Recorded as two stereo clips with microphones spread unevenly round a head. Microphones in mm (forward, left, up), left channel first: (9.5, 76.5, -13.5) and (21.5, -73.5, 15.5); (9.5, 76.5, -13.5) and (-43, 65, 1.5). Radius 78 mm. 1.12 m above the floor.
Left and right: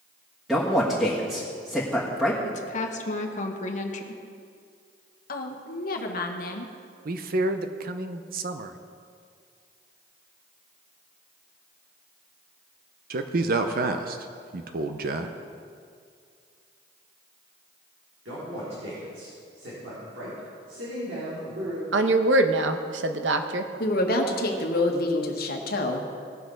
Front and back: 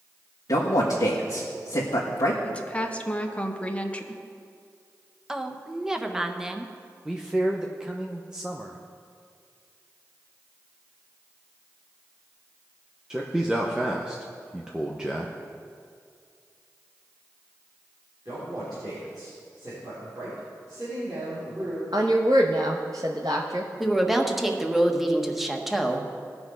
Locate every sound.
0.5 s a man speaking: 5° left, 1.5 m
2.4 s a woman speaking: 70° left, 1.0 m
5.3 s a woman speaking: 105° left, 1.2 m
7.0 s a man speaking: 70° right, 0.7 m
13.1 s a man speaking: 75° right, 0.6 m
18.2 s a man speaking: 100° right, 3.5 m
21.9 s a woman speaking: 105° right, 0.9 m
23.8 s a woman speaking: 100° left, 1.5 m